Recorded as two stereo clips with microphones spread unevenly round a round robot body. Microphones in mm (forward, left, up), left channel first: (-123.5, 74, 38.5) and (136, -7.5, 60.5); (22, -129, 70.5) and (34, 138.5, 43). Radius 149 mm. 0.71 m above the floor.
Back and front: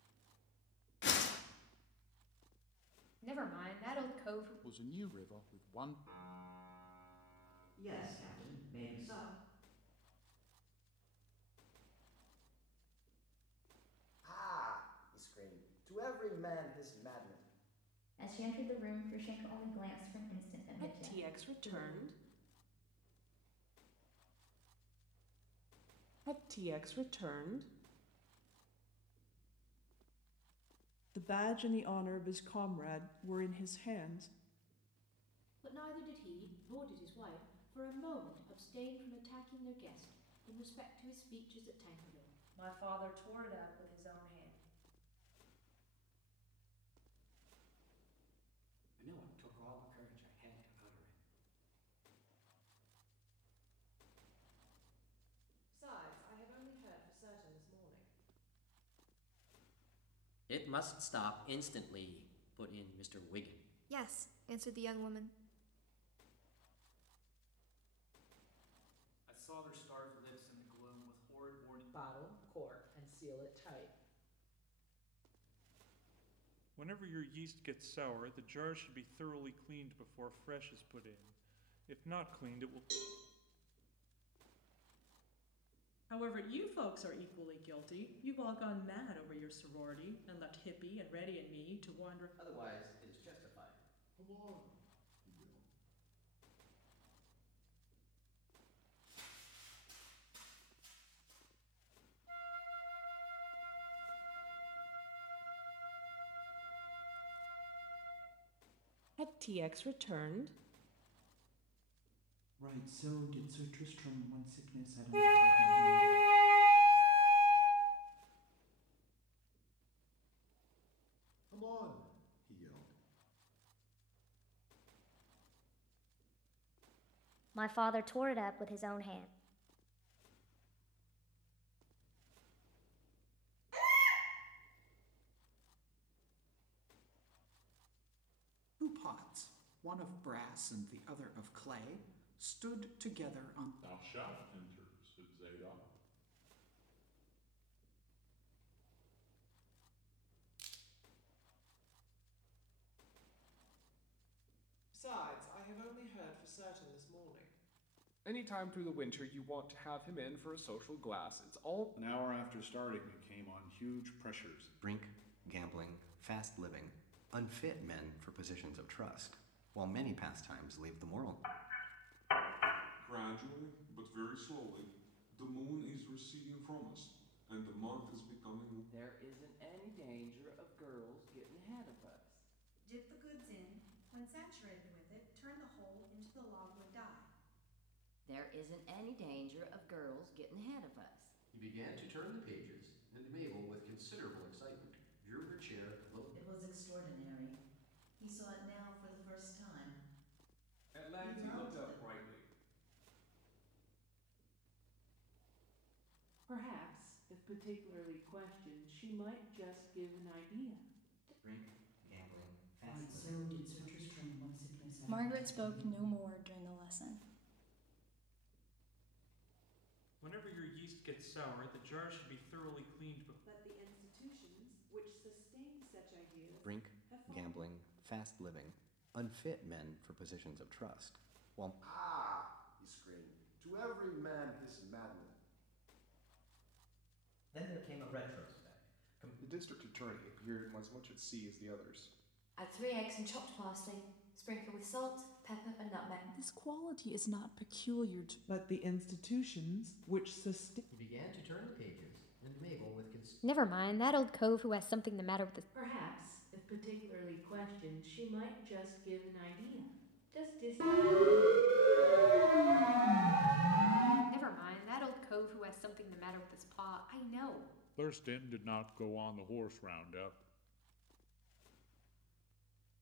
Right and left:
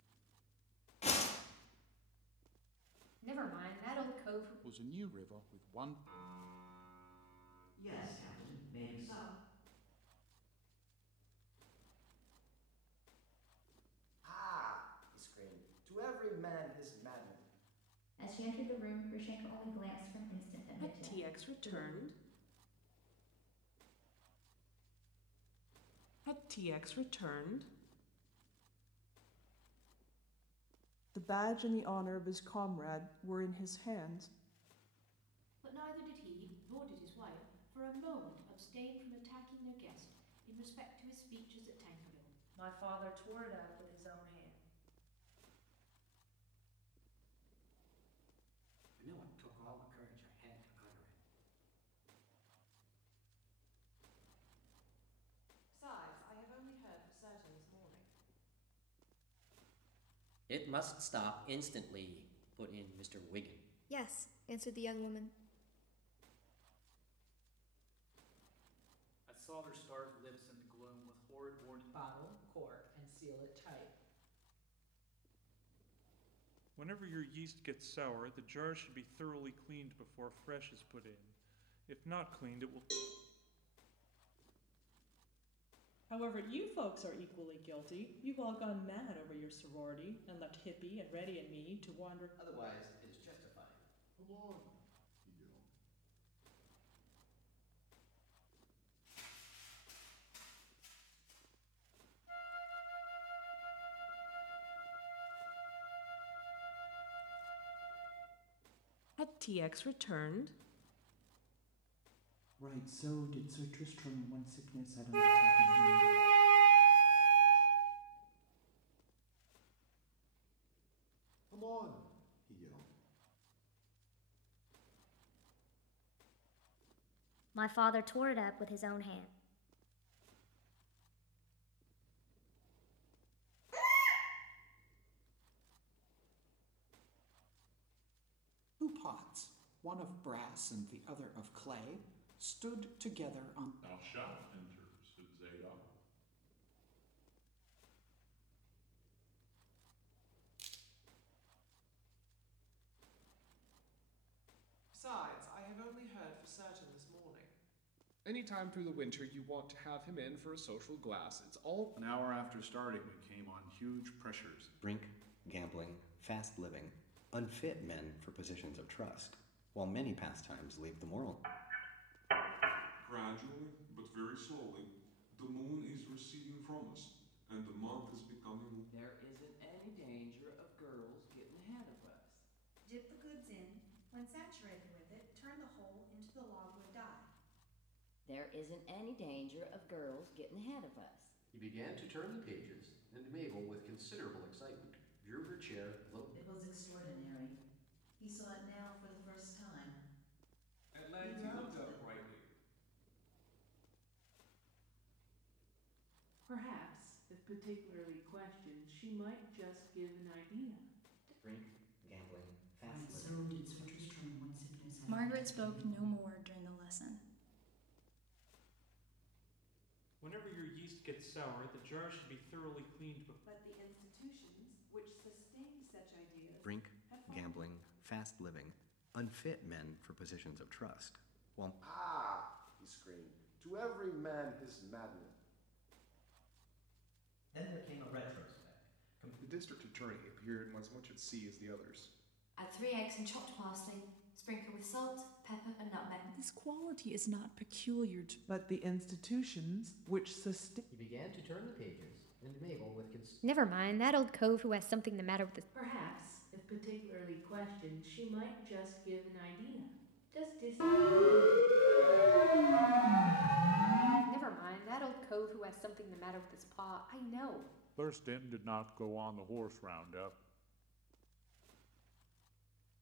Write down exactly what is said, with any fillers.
Never mind, that old cove was a new river with one... Yes, Captain, maybe so. Ah, he screamed. To every man his madman. As she entered the room, Crookshank only glanced for an instant at Mitya. T X returned. Had T X returned? The badge and the honor of his comrade were in his hands. But neither did he, nor did his wife, for a moment abstain from attacking their guest in respect to his speeches at Tankerville. My father tore it out with his own hand. I know it took all the courage I had to utter it. Besides, I have only heard for certain this morning. It must stop instantly, put in Mister Wiggin. Yes, answered the young woman. I saw her starved lips in the gloom with horrid warning. Bottle, cork, and seal it tight. Whenever your yeast gets sour, the jar should be thoroughly cleaned before fresh is put in. If not cleaned, it will... However, you folks are equally guilty. You've all gone mad over your sorority and left Hippie and Reddy and me to wander... Otherwise, it is justified. Come on, you know. Had T X returned? Right, so did Sir Tristram one sickness at a Come on, he yelled. My father tore it up with his own hand. Two pots, one of brass and the other of clay, stood together on... Thou shalt enter, said Zadok. Besides, I have only heard for certain this morning. Anytime through the winter you want to have him in for a social glass, it's all... An hour after starting, we came on huge pressures. Drink, gambling, fast living, unfit men for positions of trust, while many pastimes leave the moral... Gradually, but very slowly, the moon is receding from us, and the month is becoming... There isn't any danger of girls getting ahead of us. Dip the goods in. When saturated with it, turn the whole into the logwood dye. There isn't any danger of girls getting ahead of us. He began to turn the pages, and Mabel, with considerable excitement, drew her chair low. It was extraordinary. He saw it now for the first time. At last he looked up brightly. Perhaps, if particularly questioned, she might just give an idea. Drink, gambling, fast so did Sir Tristram one sickness. Margaret spoke no more during the lesson. Whenever your yeast gets sour, the jar should be thoroughly cleaned before... But the institutions which sustain such ideas... Drink, gambling, fast living, unfit men for positions of trust. Well... Ah, he screamed. To every man his madman. Then there came a retrospect. The district attorney appeared as much at sea as the others. Add three eggs and chopped parsley, sprinkle with salt, pepper, and nutmeg. This quality is not peculiar to... But the institutions which sustain... He began to turn the pages, and Mabel with... Cons- Never mind, that old cove who has something the matter with his... Perhaps, if particularly questioned, she might just give an idea. Just dis... Never mind, that old cove who has something the matter with his paw. I know. Thurston did not go on the horse roundup.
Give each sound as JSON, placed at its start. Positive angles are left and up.
{"t": 1.0, "sound": "a whoosh", "azimuth_deg": -160, "distance_m": 1.1}
{"t": 3.2, "sound": "a woman speaking", "azimuth_deg": 70, "distance_m": 4.5}
{"t": 4.6, "sound": "a man speaking", "azimuth_deg": 120, "distance_m": 0.7}
{"t": 6.1, "sound": "a piano", "azimuth_deg": 60, "distance_m": 5.0}
{"t": 7.8, "sound": "a man speaking", "azimuth_deg": -105, "distance_m": 8.5}
{"t": 14.2, "sound": "a man speaking", "azimuth_deg": 85, "distance_m": 3.0}
{"t": 18.2, "sound": "a woman speaking", "azimuth_deg": -140, "distance_m": 3.5}
{"t": 20.8, "sound": "a woman speaking", "azimuth_deg": -45, "distance_m": 1.5}
{"t": 26.3, "sound": "a woman speaking", "azimuth_deg": -95, "distance_m": 0.8}
{"t": 31.1, "sound": "a woman speaking", "azimuth_deg": -170, "distance_m": 0.7}
{"t": 35.6, "sound": "a woman speaking", "azimuth_deg": 90, "distance_m": 7.0}
{"t": 42.6, "sound": "a woman speaking", "azimuth_deg": 40, "distance_m": 5.0}
{"t": 49.0, "sound": "a man speaking", "azimuth_deg": 45, "distance_m": 10.0}
{"t": 55.7, "sound": "a woman speaking", "azimuth_deg": -80, "distance_m": 2.5}
{"t": 60.5, "sound": "a man speaking", "azimuth_deg": 135, "distance_m": 1.3}
{"t": 63.9, "sound": "a woman speaking", "azimuth_deg": -30, "distance_m": 0.7}
{"t": 69.3, "sound": "a man speaking", "azimuth_deg": 175, "distance_m": 3.0}
{"t": 71.9, "sound": "a woman speaking", "azimuth_deg": 85, "distance_m": 2.0}
{"t": 76.8, "sound": "a man speaking", "azimuth_deg": 40, "distance_m": 0.8}
{"t": 82.9, "sound": "a cowbell", "azimuth_deg": -5, "distance_m": 5.0}
{"t": 86.1, "sound": "a woman speaking", "azimuth_deg": -160, "distance_m": 1.3}
{"t": 92.4, "sound": "a man speaking", "azimuth_deg": -105, "distance_m": 5.5}
{"t": 94.2, "sound": "a man speaking", "azimuth_deg": 45, "distance_m": 8.5}
{"t": 99.0, "sound": "crumpling", "azimuth_deg": -90, "distance_m": 8.5}
{"t": 102.3, "sound": "a flute", "azimuth_deg": -50, "distance_m": 0.8}
{"t": 109.2, "sound": "a woman speaking", "azimuth_deg": -80, "distance_m": 0.5}
{"t": 112.6, "sound": "a woman speaking", "azimuth_deg": -10, "distance_m": 1.9}
{"t": 115.1, "sound": "a flute", "azimuth_deg": 55, "distance_m": 1.2}
{"t": 121.5, "sound": "a man speaking", "azimuth_deg": -155, "distance_m": 2.5}
{"t": 127.5, "sound": "a woman speaking", "azimuth_deg": -115, "distance_m": 0.6}
{"t": 133.7, "sound": "a baby crying", "azimuth_deg": -10, "distance_m": 7.0}
{"t": 138.8, "sound": "a woman speaking", "azimuth_deg": 25, "distance_m": 1.5}
{"t": 143.8, "sound": "a man speaking", "azimuth_deg": 55, "distance_m": 9.5}
{"t": 150.6, "sound": "a crack", "azimuth_deg": 20, "distance_m": 1.6}
{"t": 154.9, "sound": "a woman speaking", "azimuth_deg": 100, "distance_m": 3.5}
{"t": 158.2, "sound": "a man speaking", "azimuth_deg": 90, "distance_m": 1.2}
{"t": 162.0, "sound": "a man speaking", "azimuth_deg": 105, "distance_m": 1.9}
{"t": 164.8, "sound": "a man speaking", "azimuth_deg": -25, "distance_m": 1.2}
{"t": 171.4, "sound": "hammering", "azimuth_deg": 150, "distance_m": 3.0}
{"t": 173.0, "sound": "a man speaking", "azimuth_deg": 55, "distance_m": 6.5}
{"t": 178.9, "sound": "a woman speaking", "azimuth_deg": -100, "distance_m": 1.7}
{"t": 182.8, "sound": "a woman speaking", "azimuth_deg": 35, "distance_m": 5.5}
{"t": 188.3, "sound": "a woman speaking", "azimuth_deg": -25, "distance_m": 1.0}
{"t": 191.5, "sound": "a man speaking", "azimuth_deg": 0, "distance_m": 6.5}
{"t": 196.3, "sound": "a woman speaking", "azimuth_deg": -60, "distance_m": 5.0}
{"t": 200.9, "sound": "a man speaking", "azimuth_deg": -115, "distance_m": 6.0}
{"t": 206.5, "sound": "a woman speaking", "azimuth_deg": 55, "distance_m": 1.9}
{"t": 211.4, "sound": "a man speaking", "azimuth_deg": -5, "distance_m": 4.0}
{"t": 212.8, "sound": "a woman speaking", "azimuth_deg": -125, "distance_m": 8.5}
{"t": 215.1, "sound": "a woman speaking", "azimuth_deg": 55, "distance_m": 1.7}
{"t": 220.2, "sound": "a man speaking", "azimuth_deg": -155, "distance_m": 2.5}
{"t": 223.4, "sound": "a woman speaking", "azimuth_deg": -80, "distance_m": 2.0}
{"t": 226.6, "sound": "a man speaking", "azimuth_deg": -90, "distance_m": 0.6}
{"t": 231.8, "sound": "a man speaking", "azimuth_deg": 5, "distance_m": 2.5}
{"t": 237.5, "sound": "a man speaking", "azimuth_deg": -110, "distance_m": 3.5}
{"t": 239.4, "sound": "a man speaking", "azimuth_deg": 55, "distance_m": 1.7}
{"t": 242.6, "sound": "a woman speaking", "azimuth_deg": -120, "distance_m": 3.5}
{"t": 246.3, "sound": "a woman speaking", "azimuth_deg": 105, "distance_m": 0.7}
{"t": 248.5, "sound": "a woman speaking", "azimuth_deg": 165, "distance_m": 0.7}
{"t": 250.9, "sound": "a man speaking", "azimuth_deg": -165, "distance_m": 2.5}
{"t": 253.4, "sound": "a woman speaking", "azimuth_deg": 105, "distance_m": 0.5}
{"t": 255.7, "sound": "a woman speaking", "azimuth_deg": 35, "distance_m": 2.5}
{"t": 260.8, "sound": "a siren", "azimuth_deg": -75, "distance_m": 4.0}
{"t": 264.3, "sound": "a woman speaking", "azimuth_deg": -175, "distance_m": 1.6}
{"t": 268.0, "sound": "a man speaking", "azimuth_deg": 150, "distance_m": 0.5}